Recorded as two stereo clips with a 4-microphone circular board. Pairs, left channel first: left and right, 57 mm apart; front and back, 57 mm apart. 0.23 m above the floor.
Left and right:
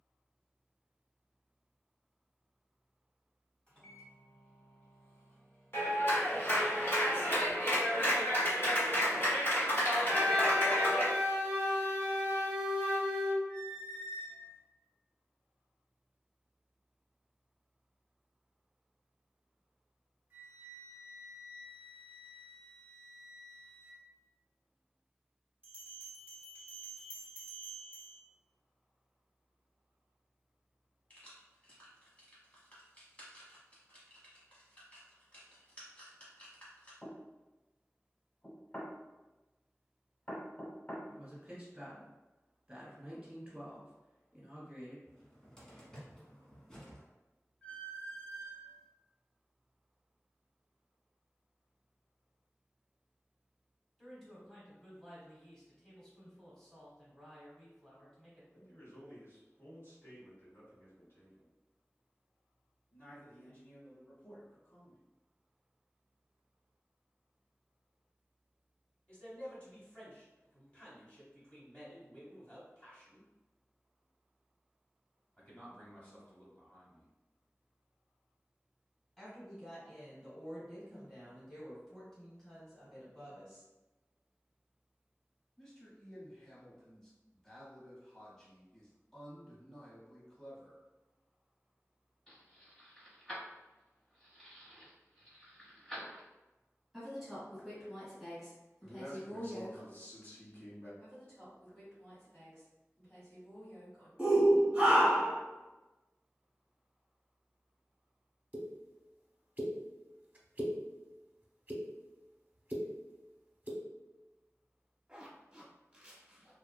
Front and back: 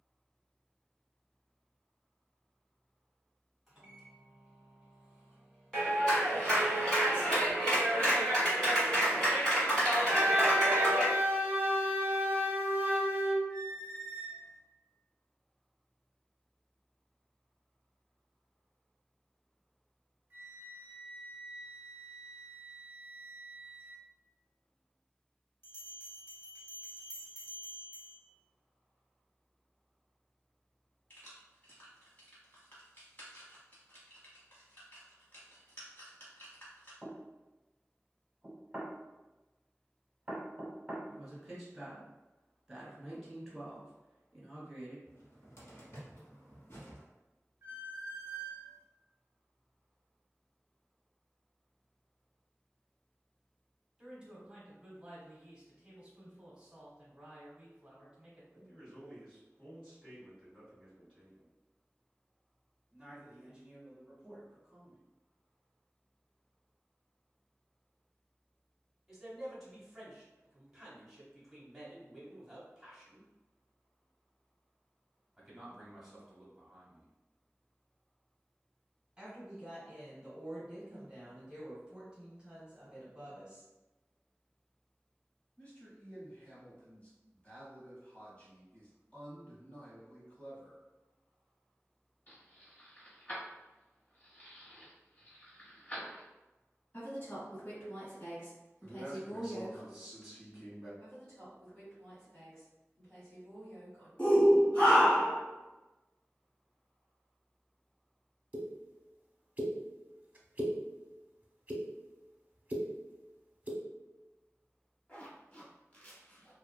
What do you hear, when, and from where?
3.7 s a microwave: 100° left, 1.2 m
5.7 s a clap: 70° left, 1.5 m
10.1 s a flute: 150° right, 1.0 m
13.5 s a squeak: 50° left, 1.9 m
20.3 s a flute: 135° right, 0.6 m
25.6 s a bell: 35° right, 1.1 m
31.1 s keys jangling: 35° left, 1.0 m
37.0 s knocking: 135° left, 0.8 m
41.1 s a man speaking: 100° right, 1.2 m
45.1 s a cupboard door: 15° left, 0.9 m
47.6 s a squeak: 150° left, 0.7 m
54.0 s a man speaking: 155° left, 1.0 m
58.5 s a man speaking: 70° left, 1.9 m
62.9 s a man speaking: 115° left, 1.6 m
69.1 s a man speaking: 100° left, 1.0 m
75.4 s a man speaking: 95° left, 1.0 m
79.2 s a woman speaking: 160° left, 1.3 m
85.6 s a man speaking: 20° left, 1.1 m
92.3 s keys jangling: 25° left, 1.1 m
96.9 s a woman speaking: straight ahead, 1.2 m
98.8 s a man speaking: 90° left, 1.6 m
101.0 s a woman speaking: 55° left, 1.3 m
104.2 s a shout: 35° right, 1.1 m
108.5 s a pop: 135° right, 0.5 m
115.1 s a zipper: 35° right, 0.6 m